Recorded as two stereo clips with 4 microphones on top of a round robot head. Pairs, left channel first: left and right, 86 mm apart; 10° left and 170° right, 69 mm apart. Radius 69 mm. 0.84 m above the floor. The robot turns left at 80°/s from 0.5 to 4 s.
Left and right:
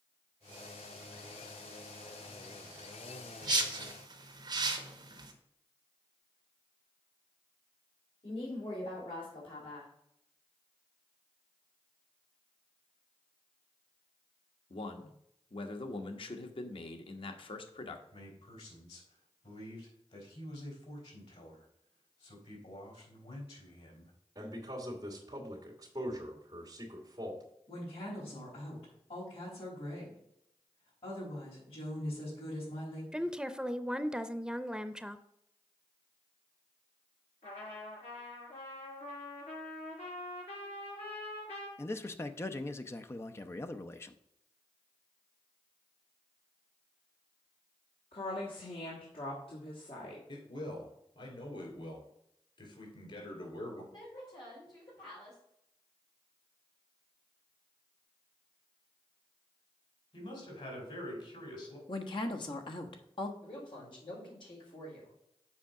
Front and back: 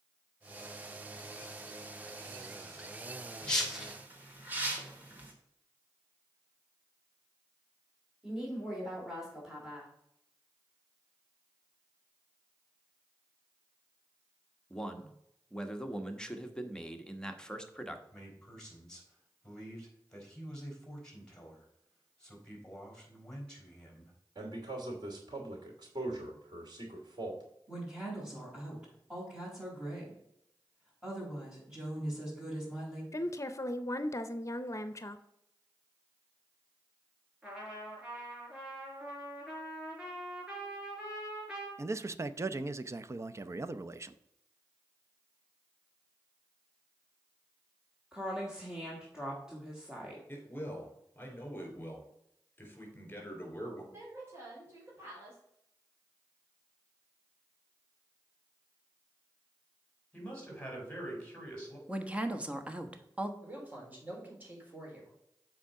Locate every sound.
3.4 s a whoosh: 65° right, 1.5 m; by 5.3 s 110° right, 1.5 m
8.2 s a woman speaking: 105° left, 3 m
14.7 s a man speaking: 85° left, 1.1 m
18.1 s a man speaking: 85° left, 4 m
24.4 s a man speaking: 145° right, 2.5 m
27.7 s a woman speaking: 110° left, 5 m
33.1 s a woman speaking: 10° right, 0.6 m
37.4 s a trumpet: 110° left, 4.5 m
41.8 s a man speaking: 145° left, 0.6 m
48.1 s a woman speaking: 105° left, 1.7 m
50.3 s a man speaking: 70° left, 4 m
53.9 s a woman speaking: 130° left, 3 m
60.1 s a man speaking: 85° left, 5 m
61.9 s a woman speaking: 115° left, 1.3 m
63.4 s a man speaking: 125° left, 4 m